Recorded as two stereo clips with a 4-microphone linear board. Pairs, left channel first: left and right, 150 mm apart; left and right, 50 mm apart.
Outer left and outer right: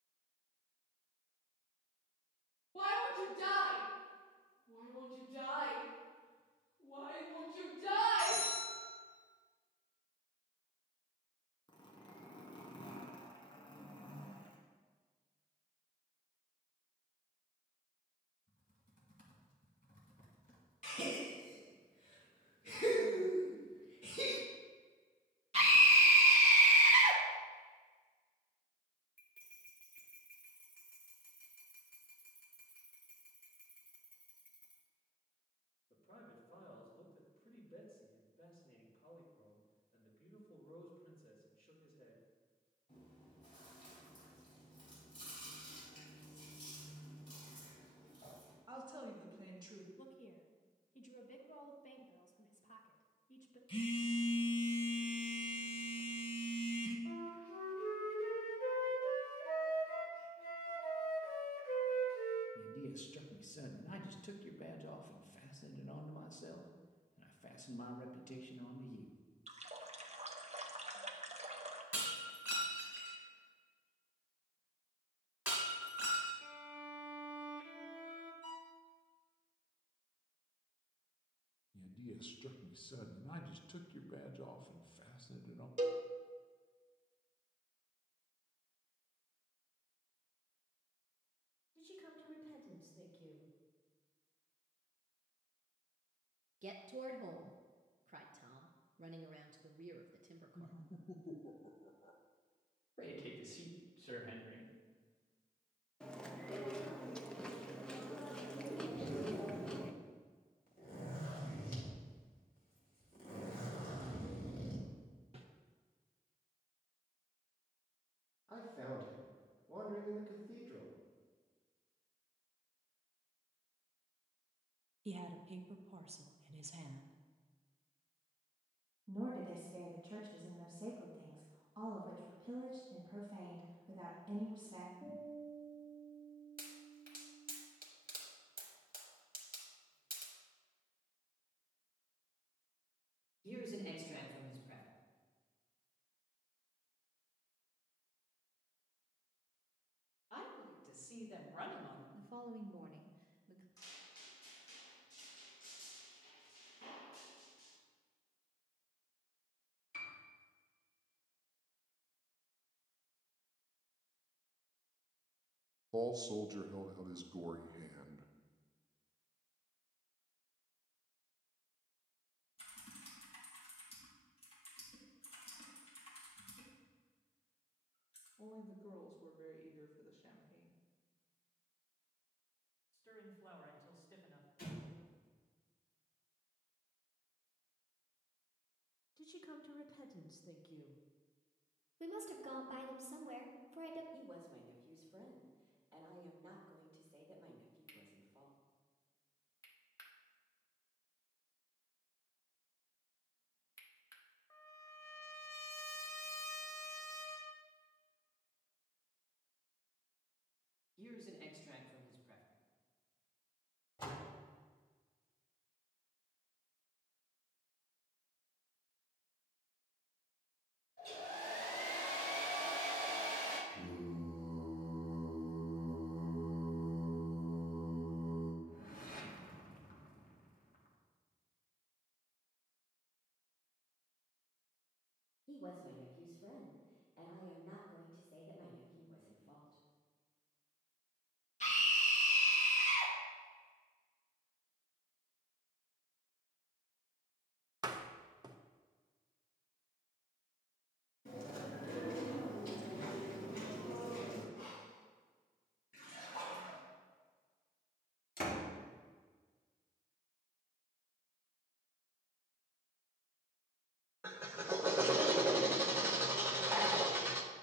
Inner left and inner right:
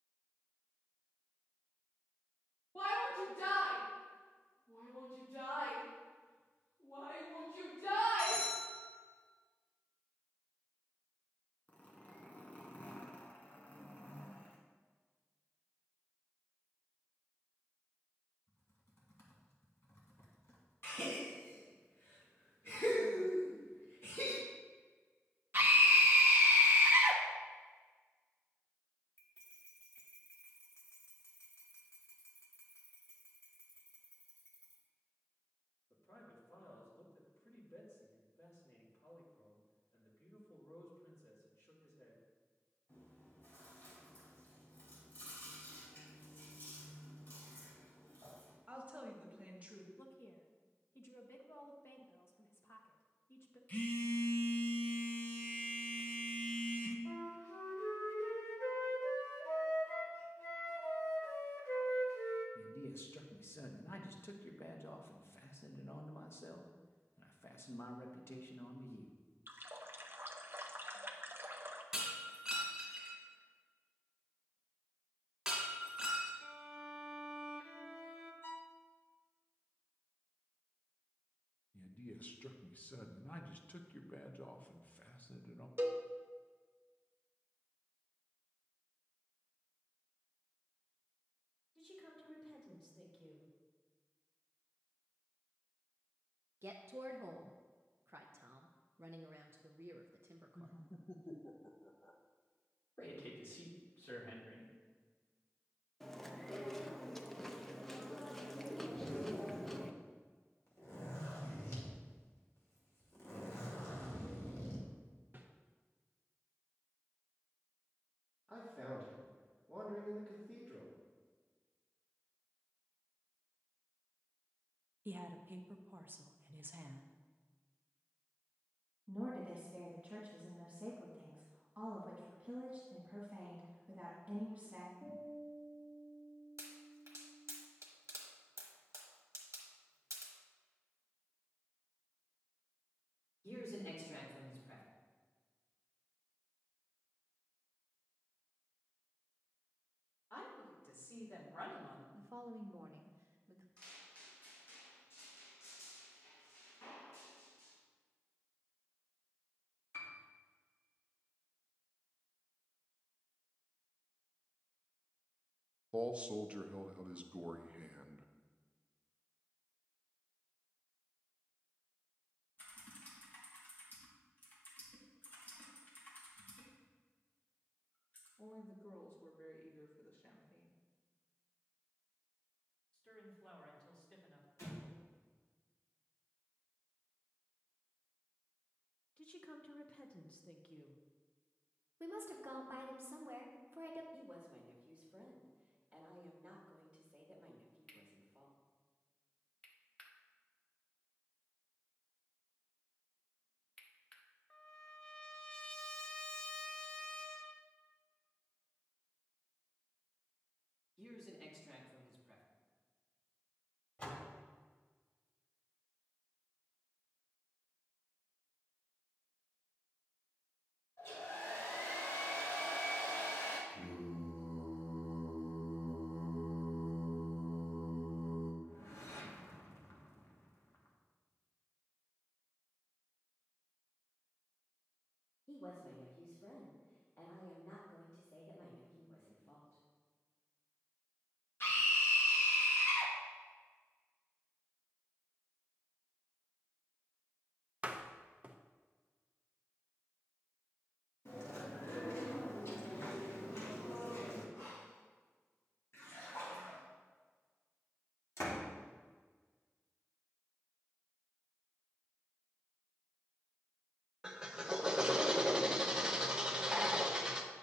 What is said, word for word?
Why won't you die? Why won't you die? Why won't you die? The private files looked at pretty Betsy and fascinating Polychrome, and the beautiful Rose Princess shook his head. I'll tell you the plain truth. Look here. He drew a big roll of bank bills from his pocket. Each bill... The idea struck me sudden. I just took your badge off and fastened it onto myself. And I fastened my reputation onto you. The idea struck me sudden. I just took your badge off and fastened it on. Did she come to repentance, think you? Get toward home, cried Tom, running around to the rear of the timber corner. Pray take a seat, Sir Henry. I found him, wandering in the cathedral. He had a paper parcel in his hand. Nor did they spare the churches and their sacred things, all of which were pillaged and profaned without any respect. Here's an extract from his prayer. I need to see them running on it. The following morning, with Paul Soldier held out his gory hand. Only the girls were very eager for the champagne. Stir in flour until stiff enough. Did she come to repentance, think you? We must have gone by them somewhere, for I don't... He was my nephew's friend, and I am not going to say that my nephew was in fault. Here's an extract from his prayer. He was my nephew's friend, and I am not going to say that my nephew was in fault.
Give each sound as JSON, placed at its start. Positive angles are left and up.
{"t": 2.8, "sound": "a shout", "side_deg": 55, "distance_m": 2.5}
{"t": 8.2, "sound": "a bell", "side_deg": 20, "distance_m": 3.5}
{"t": 11.7, "sound": "a zipper", "side_deg": 35, "distance_m": 1.6}
{"t": 18.5, "sound": "typing on a keyboard", "side_deg": 70, "distance_m": 1.9}
{"t": 20.8, "sound": "a gasp", "side_deg": 60, "distance_m": 2.5}
{"t": 25.5, "sound": "a scream", "side_deg": -45, "distance_m": 0.7}
{"t": 29.2, "sound": "cutlery clinking", "side_deg": 70, "distance_m": 1.3}
{"t": 35.9, "sound": "a man speaking", "side_deg": 75, "distance_m": 2.5}
{"t": 42.9, "sound": "chewing", "side_deg": 55, "distance_m": 3.0}
{"t": 48.7, "sound": "a woman speaking", "side_deg": -30, "distance_m": 1.6}
{"t": 50.0, "sound": "a woman speaking", "side_deg": 55, "distance_m": 1.0}
{"t": 53.7, "sound": "a phone buzzing", "side_deg": 35, "distance_m": 1.0}
{"t": 57.0, "sound": "a flute", "side_deg": 80, "distance_m": 1.8}
{"t": 62.5, "sound": "a man speaking", "side_deg": 55, "distance_m": 0.9}
{"t": 69.5, "sound": "a running tap", "side_deg": -50, "distance_m": 0.6}
{"t": 71.9, "sound": "breaking glass", "side_deg": -10, "distance_m": 2.5}
{"t": 76.4, "sound": "a violin", "side_deg": -10, "distance_m": 0.9}
{"t": 78.4, "sound": "a violin", "side_deg": 55, "distance_m": 1.0}
{"t": 81.7, "sound": "a man speaking", "side_deg": 35, "distance_m": 0.7}
{"t": 85.8, "sound": "a cowbell", "side_deg": -50, "distance_m": 1.0}
{"t": 91.8, "sound": "a woman speaking", "side_deg": 10, "distance_m": 3.5}
{"t": 96.6, "sound": "a woman speaking", "side_deg": -60, "distance_m": 0.5}
{"t": 100.5, "sound": "laughter", "side_deg": 40, "distance_m": 1.0}
{"t": 103.0, "sound": "a man speaking", "side_deg": 60, "distance_m": 3.5}
{"t": 106.0, "sound": "chewing", "side_deg": 5, "distance_m": 0.6}
{"t": 108.9, "sound": "a zipper", "side_deg": 75, "distance_m": 2.0}
{"t": 115.3, "sound": "a whoosh", "side_deg": -45, "distance_m": 0.7}
{"t": 118.5, "sound": "a man speaking", "side_deg": 20, "distance_m": 1.8}
{"t": 125.0, "sound": "a woman speaking", "side_deg": -45, "distance_m": 0.6}
{"t": 129.1, "sound": "a woman speaking", "side_deg": -30, "distance_m": 1.7}
{"t": 135.0, "sound": "a guitar", "side_deg": -10, "distance_m": 1.8}
{"t": 136.6, "sound": "a pop", "side_deg": -75, "distance_m": 1.3}
{"t": 143.4, "sound": "a man speaking", "side_deg": 75, "distance_m": 3.0}
{"t": 150.3, "sound": "a woman speaking", "side_deg": 55, "distance_m": 2.5}
{"t": 152.1, "sound": "a woman speaking", "side_deg": -75, "distance_m": 0.9}
{"t": 153.8, "sound": "footsteps", "side_deg": 25, "distance_m": 3.0}
{"t": 159.9, "sound": "a piano", "side_deg": 60, "distance_m": 1.6}
{"t": 165.9, "sound": "a man speaking", "side_deg": -25, "distance_m": 0.6}
{"t": 172.6, "sound": "typing on a keyboard", "side_deg": 40, "distance_m": 1.7}
{"t": 178.4, "sound": "a woman speaking", "side_deg": 45, "distance_m": 1.6}
{"t": 182.9, "sound": "a man speaking", "side_deg": 20, "distance_m": 2.5}
{"t": 184.6, "sound": "an explosion", "side_deg": 75, "distance_m": 2.0}
{"t": 189.2, "sound": "a woman speaking", "side_deg": 25, "distance_m": 0.7}
{"t": 192.0, "sound": "a woman speaking", "side_deg": -50, "distance_m": 1.1}
{"t": 194.1, "sound": "a woman speaking", "side_deg": -15, "distance_m": 1.7}
{"t": 197.9, "sound": "cutlery clinking", "side_deg": 20, "distance_m": 0.8}
{"t": 204.5, "sound": "a trumpet", "side_deg": 20, "distance_m": 0.6}
{"t": 211.0, "sound": "a man speaking", "side_deg": 5, "distance_m": 2.0}
{"t": 214.0, "sound": "a door slam", "side_deg": 30, "distance_m": 1.5}
{"t": 221.0, "sound": "a hair dryer", "side_deg": 80, "distance_m": 3.0}
{"t": 223.7, "sound": "singing", "side_deg": 45, "distance_m": 3.0}
{"t": 228.6, "sound": "a whoosh", "side_deg": 65, "distance_m": 1.0}
{"t": 235.5, "sound": "a woman speaking", "side_deg": 70, "distance_m": 1.4}
{"t": 241.6, "sound": "a scream", "side_deg": 50, "distance_m": 1.0}
{"t": 247.8, "sound": "a door slam", "side_deg": -25, "distance_m": 0.6}
{"t": 251.2, "sound": "chewing", "side_deg": 70, "distance_m": 3.0}
{"t": 254.5, "sound": "breathing", "side_deg": 80, "distance_m": 3.0}
{"t": 255.9, "sound": "a splash", "side_deg": 70, "distance_m": 3.0}
{"t": 258.4, "sound": "a door slam", "side_deg": 80, "distance_m": 1.7}
{"t": 264.2, "sound": "a drill", "side_deg": -15, "distance_m": 0.7}